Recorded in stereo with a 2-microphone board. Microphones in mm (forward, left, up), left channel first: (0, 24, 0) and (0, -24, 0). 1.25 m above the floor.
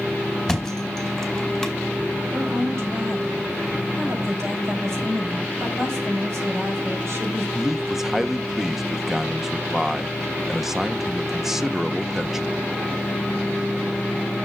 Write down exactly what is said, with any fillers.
Her own dread, not of the death that was imminent, but lest the mercy of Alfred should be... Leif was highly pleased with Gaim's reply and assigned him a considerable pension.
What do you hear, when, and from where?
0.5 s a thud: 5° left (ahead or behind), 2.5 m
2.3 s a woman speaking: 65° right (ahead or behind), 6 m
7.5 s a man speaking: 10° right (ahead or behind), 0.7 m